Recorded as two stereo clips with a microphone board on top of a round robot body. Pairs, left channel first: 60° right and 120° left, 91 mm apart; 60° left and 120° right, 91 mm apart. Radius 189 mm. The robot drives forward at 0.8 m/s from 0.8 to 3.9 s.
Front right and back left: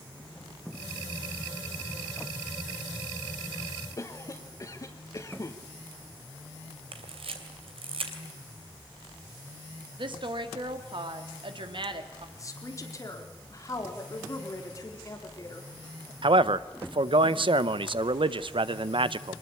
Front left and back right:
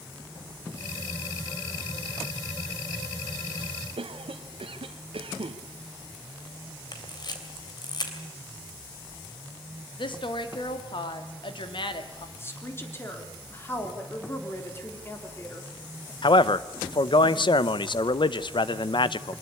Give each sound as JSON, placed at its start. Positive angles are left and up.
{"t": 4.0, "sound": "a cough", "azimuth_deg": -110, "distance_m": 1.5}
{"t": 6.9, "sound": "a camera shutter", "azimuth_deg": 105, "distance_m": 2.5}
{"t": 10.0, "sound": "a woman speaking", "azimuth_deg": 90, "distance_m": 2.5}
{"t": 12.4, "sound": "a woman speaking", "azimuth_deg": -5, "distance_m": 3.5}
{"t": 16.2, "sound": "a man speaking", "azimuth_deg": 95, "distance_m": 0.8}